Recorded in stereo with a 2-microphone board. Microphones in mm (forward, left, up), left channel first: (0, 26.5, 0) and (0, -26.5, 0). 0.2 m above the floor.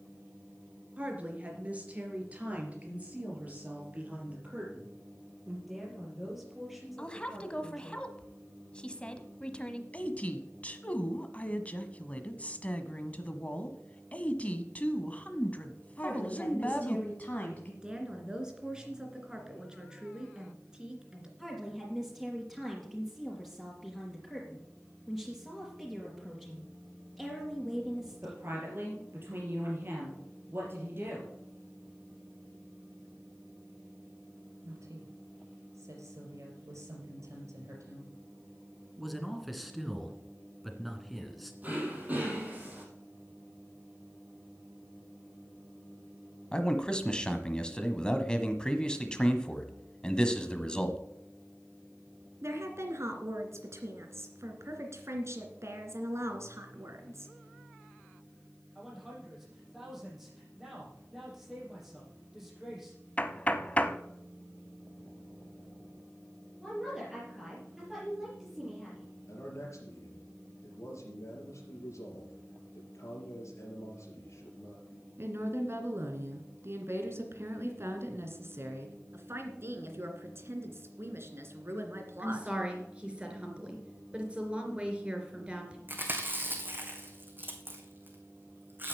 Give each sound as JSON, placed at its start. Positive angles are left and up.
{"t": 1.0, "sound": "a woman speaking", "side_deg": -25, "distance_m": 3.0}
{"t": 5.7, "sound": "a woman speaking", "side_deg": -5, "distance_m": 5.0}
{"t": 7.0, "sound": "a woman speaking", "side_deg": 20, "distance_m": 1.0}
{"t": 9.9, "sound": "a woman speaking", "side_deg": 25, "distance_m": 1.2}
{"t": 16.0, "sound": "a woman speaking", "side_deg": 30, "distance_m": 1.5}
{"t": 17.8, "sound": "a woman speaking", "side_deg": -15, "distance_m": 3.0}
{"t": 21.4, "sound": "a woman speaking", "side_deg": 5, "distance_m": 3.5}
{"t": 28.2, "sound": "a woman speaking", "side_deg": -45, "distance_m": 3.5}
{"t": 34.6, "sound": "a woman speaking", "side_deg": -75, "distance_m": 4.5}
{"t": 39.0, "sound": "a man speaking", "side_deg": 0, "distance_m": 1.9}
{"t": 41.6, "sound": "throat clearing", "side_deg": -30, "distance_m": 4.0}
{"t": 46.5, "sound": "a man speaking", "side_deg": 15, "distance_m": 1.2}
{"t": 52.4, "sound": "a woman speaking", "side_deg": -60, "distance_m": 2.5}
{"t": 58.8, "sound": "a man speaking", "side_deg": 0, "distance_m": 6.0}
{"t": 63.2, "sound": "knocking", "side_deg": 25, "distance_m": 0.7}
{"t": 66.6, "sound": "a woman speaking", "side_deg": -5, "distance_m": 5.0}
{"t": 69.3, "sound": "a man speaking", "side_deg": 65, "distance_m": 4.0}
{"t": 75.2, "sound": "a woman speaking", "side_deg": -55, "distance_m": 2.0}
{"t": 79.1, "sound": "a woman speaking", "side_deg": -50, "distance_m": 2.5}
{"t": 82.2, "sound": "a woman speaking", "side_deg": -20, "distance_m": 3.0}
{"t": 85.9, "sound": "chewing", "side_deg": -40, "distance_m": 2.0}